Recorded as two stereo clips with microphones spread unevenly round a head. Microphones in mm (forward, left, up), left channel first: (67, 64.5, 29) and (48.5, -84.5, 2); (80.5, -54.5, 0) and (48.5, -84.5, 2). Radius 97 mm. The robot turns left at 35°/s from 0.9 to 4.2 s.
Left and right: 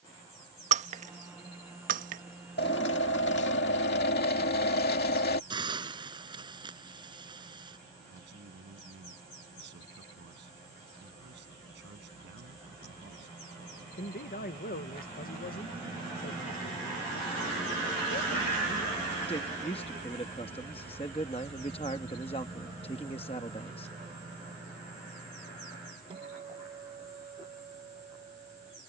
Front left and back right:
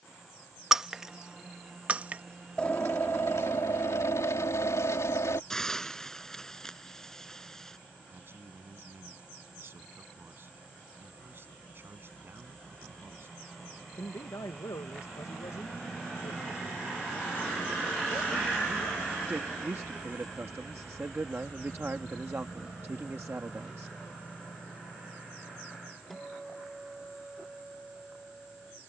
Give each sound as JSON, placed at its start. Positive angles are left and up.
{"t": 0.7, "sound": "breaking glass", "azimuth_deg": -70}
{"t": 2.6, "sound": "a drill", "azimuth_deg": 125}
{"t": 5.5, "sound": "a hiss", "azimuth_deg": -35}
{"t": 8.1, "sound": "a man speaking", "azimuth_deg": -105}
{"t": 14.0, "sound": "a man speaking", "azimuth_deg": 60}
{"t": 19.3, "sound": "a man speaking", "azimuth_deg": 145}
{"t": 26.1, "sound": "a guitar", "azimuth_deg": -40}